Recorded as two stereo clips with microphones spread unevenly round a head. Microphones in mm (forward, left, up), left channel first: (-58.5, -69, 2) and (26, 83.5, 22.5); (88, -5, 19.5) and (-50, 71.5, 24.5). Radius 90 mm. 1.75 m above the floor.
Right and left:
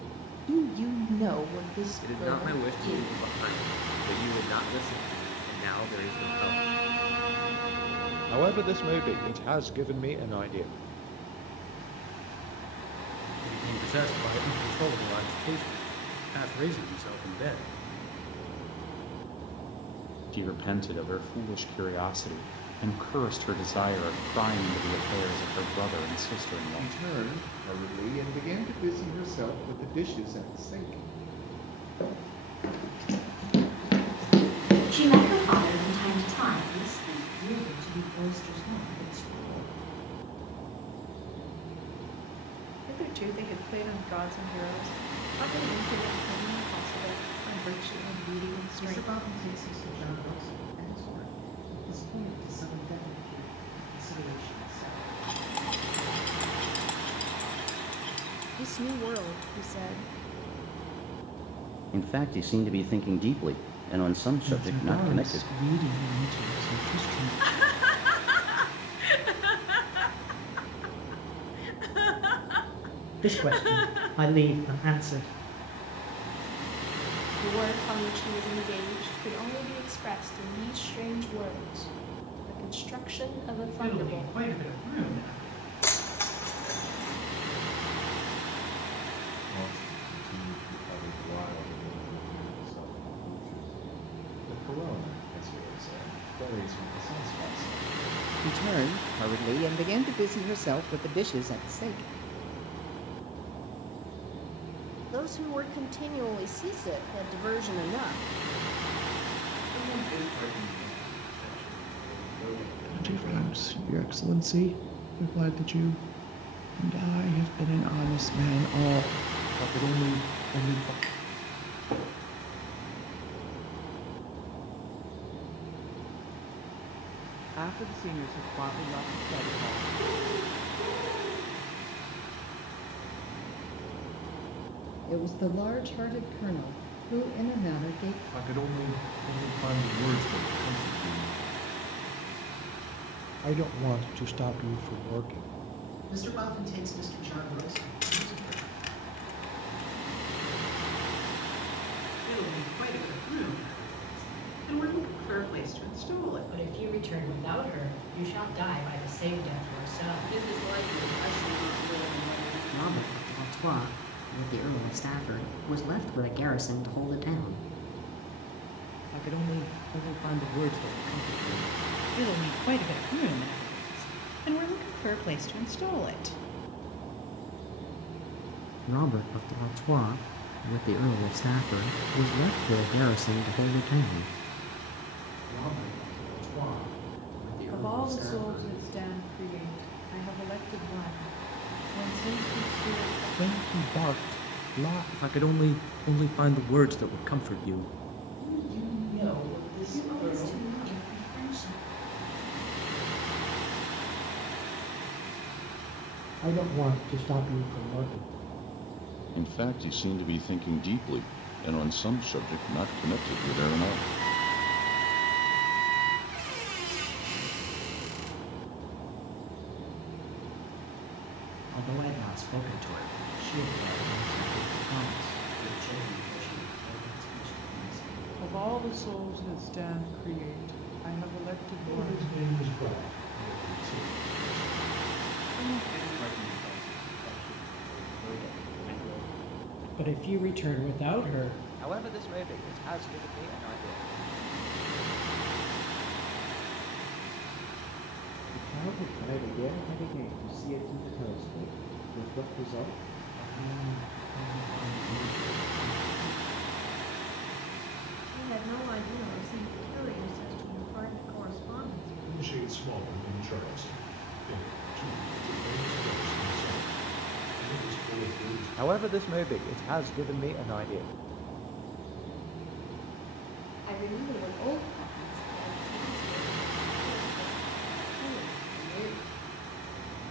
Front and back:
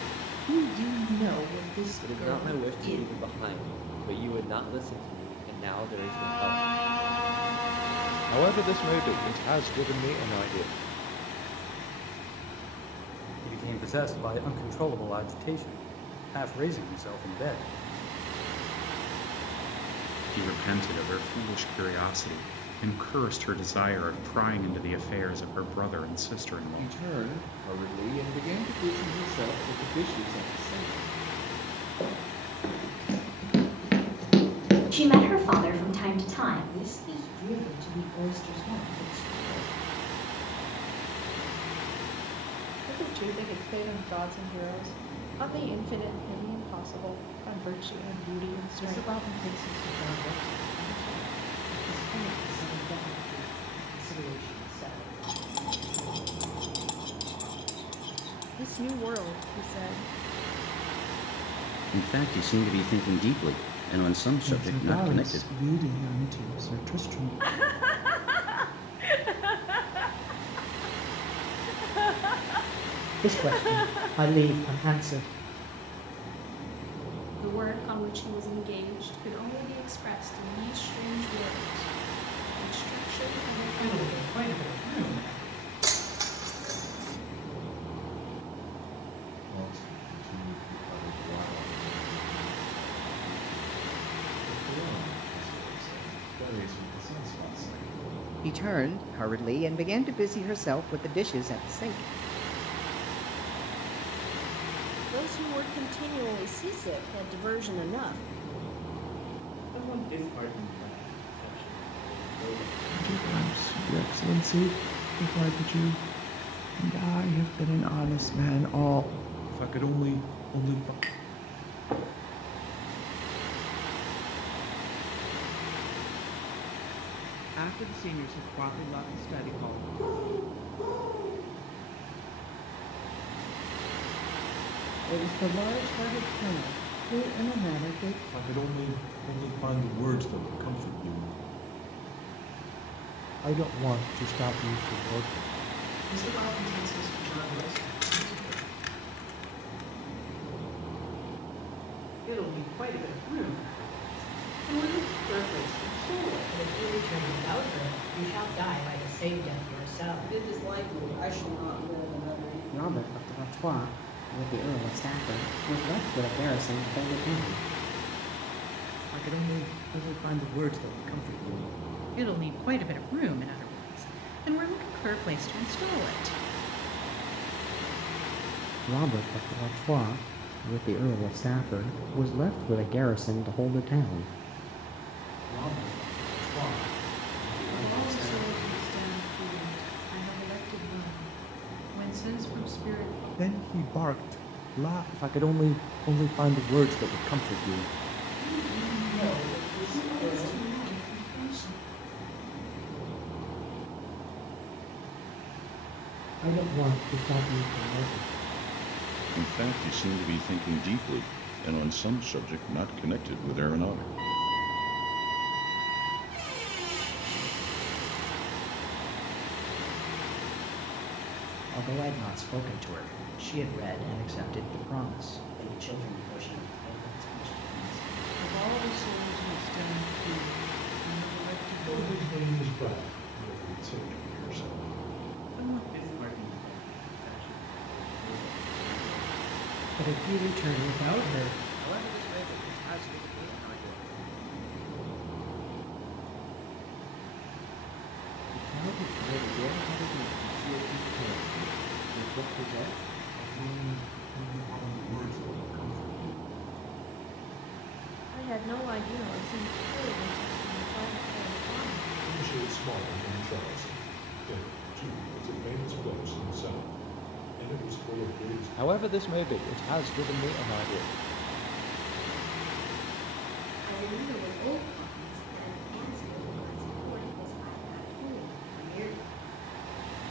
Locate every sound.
0.5 s a woman speaking: 145° left, 0.7 m; by 3.0 s 125° left, 3 m
2.0 s a man speaking: 150° right, 0.8 m
6.0 s a violin: 45° left, 3 m
8.3 s a man speaking: 10° left, 0.6 m
13.4 s a man speaking: 40° left, 1.3 m
20.3 s a man speaking: 50° right, 0.8 m
26.8 s a man speaking: 105° left, 1.3 m
32.0 s running footsteps: 105° right, 2.5 m; by 35.7 s 75° left, 1.8 m
34.9 s a woman speaking: 65° left, 8.5 m
36.7 s a woman speaking: 25° left, 7 m
42.9 s a woman speaking: 95° left, 2 m
48.8 s a man speaking: 45° left, 1.9 m
55.2 s cutlery clinking: 30° right, 0.8 m
58.6 s a woman speaking: 90° left, 0.7 m
61.9 s a man speaking: 15° right, 0.6 m
64.5 s a woman speaking: 80° left, 1.3 m
67.4 s laughter: 110° right, 1.0 m
73.2 s a man speaking: 85° left, 1.2 m
77.4 s a woman speaking: 145° left, 2.5 m
83.8 s a woman speaking: 60° left, 7.5 m
85.8 s keys jangling: 170° left, 1.0 m
89.5 s a man speaking: 170° right, 1.7 m
94.5 s a man speaking: 130° left, 1.8 m
98.4 s a man speaking: 75° left, 0.5 m
105.1 s a woman speaking: 110° left, 0.9 m
109.7 s a man speaking: 30° left, 4.5 m
112.8 s a woman speaking: 45° left, 0.8 m
118.0 s a thud: 30° left, 7.5 m
119.5 s a man speaking: 60° right, 1.0 m
121.0 s tapping: 75° left, 2.5 m
127.6 s a woman speaking: 10° right, 0.6 m
130.0 s a bird: 45° left, 7.5 m
135.1 s a woman speaking: 90° right, 0.8 m
138.2 s a man speaking: 25° left, 1.8 m
143.4 s a man speaking: 90° left, 0.8 m
146.1 s a man speaking: 70° left, 8.5 m
147.6 s crushing: 65° right, 1.2 m
152.3 s a woman speaking: 135° right, 3.5 m
156.5 s a woman speaking: 50° left, 6 m
160.2 s a woman speaking: 80° left, 5 m
162.7 s a man speaking: 110° right, 1.5 m
169.1 s a man speaking: 165° right, 1.7 m
172.2 s a woman speaking: 170° right, 1.1 m
178.9 s a man speaking: 115° right, 0.6 m
185.5 s a man speaking: 65° left, 4.5 m
187.7 s a woman speaking: 160° left, 3 m
193.4 s a man speaking: 85° right, 0.5 m
195.1 s a man speaking: 140° right, 0.8 m
198.4 s a woman speaking: 30° left, 7.5 m
199.9 s a woman speaking: 30° left, 6.5 m
206.4 s a man speaking: 125° left, 1.3 m
209.3 s a man speaking: straight behind, 0.5 m
214.2 s a trumpet: 65° left, 4 m
216.3 s a squeak: 100° left, 4.5 m
221.7 s a man speaking: 65° left, 1.5 m
225.6 s a man speaking: 65° left, 7.5 m
228.4 s a woman speaking: 135° left, 1.6 m
231.9 s a man speaking: 65° left, 7 m
235.6 s a man speaking: 155° left, 3 m
240.0 s a woman speaking: 170° right, 1.1 m
241.8 s a man speaking: 145° left, 1.3 m
248.5 s a man speaking: straight behind, 1.6 m
253.3 s a man speaking: 80° left, 7 m
258.3 s a woman speaking: 55° left, 3.5 m
262.2 s a man speaking: 45° left, 8 m
268.8 s a man speaking: straight ahead, 0.5 m
273.9 s a woman speaking: straight behind, 3 m